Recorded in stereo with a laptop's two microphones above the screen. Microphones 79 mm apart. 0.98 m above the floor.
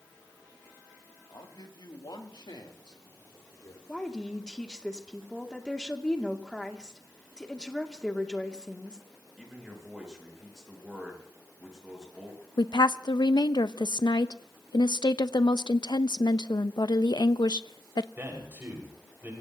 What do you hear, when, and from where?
1.3 s a man speaking: 60° left (ahead or behind), 2 m; by 3.8 s 75° left (ahead or behind), 3.5 m
3.9 s a woman speaking: 10° left (ahead or behind), 2 m
9.4 s a man speaking: 5° right (ahead or behind), 9 m
12.6 s a woman speaking: 60° left (ahead or behind), 0.6 m
18.2 s a man speaking: 30° right (ahead or behind), 5 m